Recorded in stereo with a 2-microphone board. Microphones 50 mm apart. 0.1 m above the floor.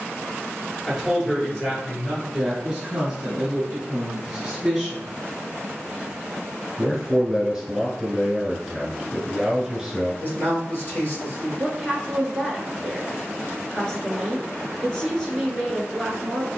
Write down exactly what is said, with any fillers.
I told her exactly nothing. Jack was constantly looking for suspicion. Wherefore let us not delay our attempt, but rouse yourself. His mouth was tasteless. What castle is that up there? Across the lake? It seems to be made of black marble.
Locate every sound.
0.9 s a man speaking: 5° left (ahead or behind), 1.7 m; by 2.2 s 25° left (ahead or behind), 1.7 m
2.3 s a woman speaking: 5° right (ahead or behind), 1.4 m
6.8 s a man speaking: 10° right (ahead or behind), 1.2 m
10.2 s a man speaking: 35° left (ahead or behind), 1.6 m
11.6 s a woman speaking: 10° left (ahead or behind), 1.4 m